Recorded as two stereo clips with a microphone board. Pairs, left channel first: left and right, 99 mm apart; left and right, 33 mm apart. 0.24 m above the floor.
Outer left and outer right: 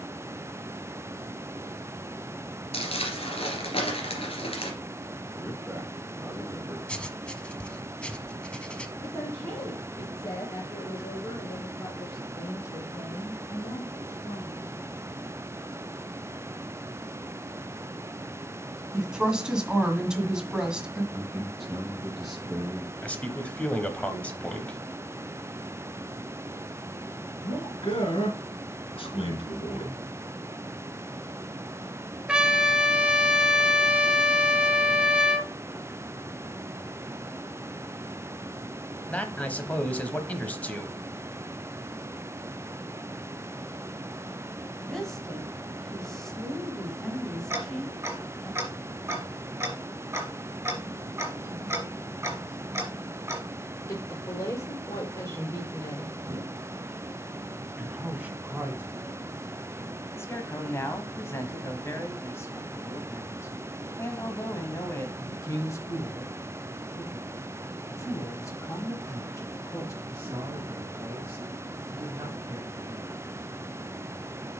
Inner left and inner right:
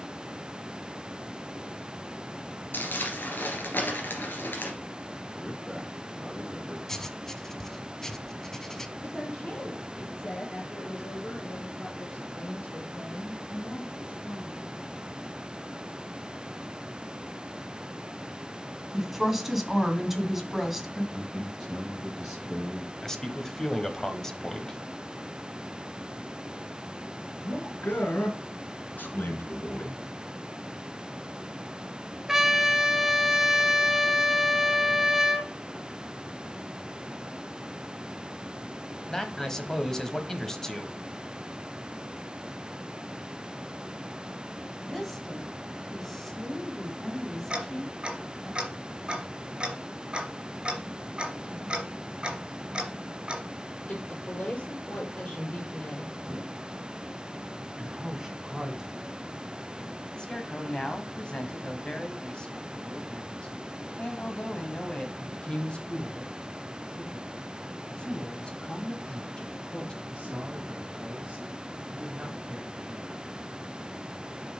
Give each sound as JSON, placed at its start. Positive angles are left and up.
{"t": 2.7, "sound": "crumpling", "side_deg": 75, "distance_m": 2.0}
{"t": 5.3, "sound": "a man speaking", "side_deg": -15, "distance_m": 3.0}
{"t": 6.9, "sound": "writing", "side_deg": 10, "distance_m": 0.6}
{"t": 9.0, "sound": "a woman speaking", "side_deg": 30, "distance_m": 2.5}
{"t": 12.3, "sound": "a woman speaking", "side_deg": 60, "distance_m": 2.0}
{"t": 18.9, "sound": "a woman speaking", "side_deg": -5, "distance_m": 1.7}
{"t": 21.1, "sound": "a man speaking", "side_deg": -10, "distance_m": 2.0}
{"t": 23.0, "sound": "a man speaking", "side_deg": 15, "distance_m": 1.0}
{"t": 27.4, "sound": "a man speaking", "side_deg": 65, "distance_m": 2.5}
{"t": 32.3, "sound": "a trumpet", "side_deg": -10, "distance_m": 0.9}
{"t": 39.1, "sound": "a man speaking", "side_deg": 15, "distance_m": 1.0}
{"t": 44.8, "sound": "a woman speaking", "side_deg": 5, "distance_m": 1.5}
{"t": 47.5, "sound": "ticking", "side_deg": -25, "distance_m": 3.0}
{"t": 53.9, "sound": "a woman speaking", "side_deg": 35, "distance_m": 4.5}
{"t": 56.2, "sound": "a whoosh", "side_deg": -45, "distance_m": 2.0}
{"t": 57.8, "sound": "a man speaking", "side_deg": -15, "distance_m": 2.0}
{"t": 60.1, "sound": "a man speaking", "side_deg": 25, "distance_m": 1.4}
{"t": 65.2, "sound": "a man speaking", "side_deg": 30, "distance_m": 1.2}
{"t": 70.1, "sound": "a man speaking", "side_deg": -30, "distance_m": 1.8}